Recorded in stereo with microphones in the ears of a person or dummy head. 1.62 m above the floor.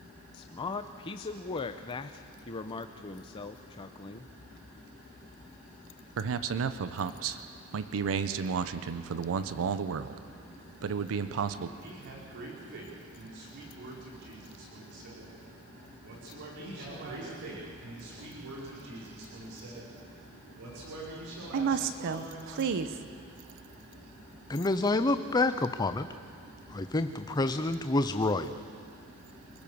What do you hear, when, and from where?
0.3 s a man speaking: 20° left (ahead or behind), 0.6 m
6.2 s a man speaking: 80° right, 1.0 m
11.8 s a man speaking: 55° right (ahead or behind), 4.5 m
16.5 s a man speaking: 80° right, 6.5 m
21.5 s a woman speaking: 55° right (ahead or behind), 1.1 m
24.5 s a man speaking: 15° left (ahead or behind), 0.8 m